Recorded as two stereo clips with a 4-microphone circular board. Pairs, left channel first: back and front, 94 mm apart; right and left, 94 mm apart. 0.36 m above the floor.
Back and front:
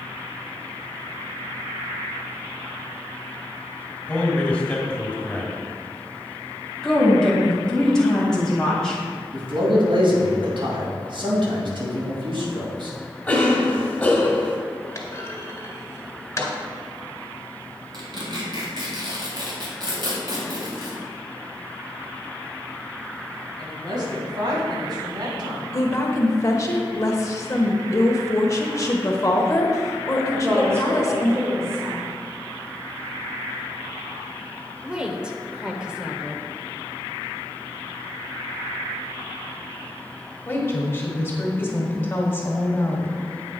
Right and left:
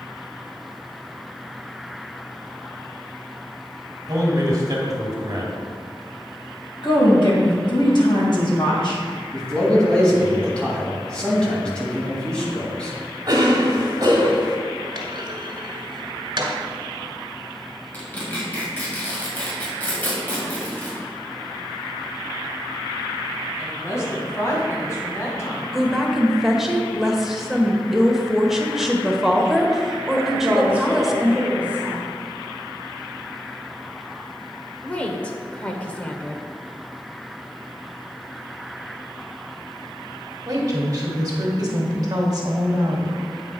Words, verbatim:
Only make a step to the ground. Go and get me three times as much. You flow with lazily with the tide, sometimes taking a few strokes. And less than five minutes from that time. Go back and fetch it, lest some ill fortune should befall her, or enter the palace and hear it sad. Wait, cried Cassandra. Wait, George, this room is like to tell us all about it.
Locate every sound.
4.1 s a man speaking: 110° left, 1.8 m
6.8 s a woman speaking: 100° right, 2.0 m
9.3 s a man speaking: 10° right, 2.5 m
13.3 s a cough: 115° left, 1.8 m
14.9 s a clunk: 120° left, 1.5 m
17.9 s tearing paper: 20° right, 2 m
23.6 s a woman speaking: 35° right, 2.5 m
25.7 s a woman speaking: 175° left, 1.0 m
30.3 s a woman speaking: 25° left, 1.4 m
34.8 s a woman speaking: 55° right, 0.8 m
40.5 s a woman speaking: 120° left, 1.6 m